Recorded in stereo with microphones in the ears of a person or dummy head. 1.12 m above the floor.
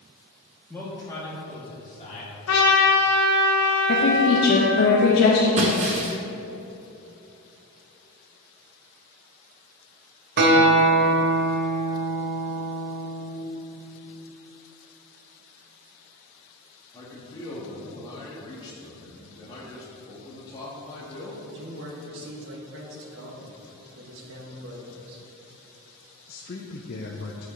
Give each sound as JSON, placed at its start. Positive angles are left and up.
{"t": 0.7, "sound": "a man speaking", "side_deg": 10, "distance_m": 2.5}
{"t": 2.5, "sound": "a trumpet", "side_deg": 85, "distance_m": 1.6}
{"t": 3.9, "sound": "a woman speaking", "side_deg": 50, "distance_m": 1.3}
{"t": 5.6, "sound": "breaking glass", "side_deg": -30, "distance_m": 1.3}
{"t": 10.4, "sound": "a guitar", "side_deg": -60, "distance_m": 1.9}
{"t": 16.9, "sound": "a man speaking", "side_deg": 20, "distance_m": 1.6}
{"t": 21.5, "sound": "a man speaking", "side_deg": -65, "distance_m": 1.9}
{"t": 26.3, "sound": "a man speaking", "side_deg": 45, "distance_m": 0.8}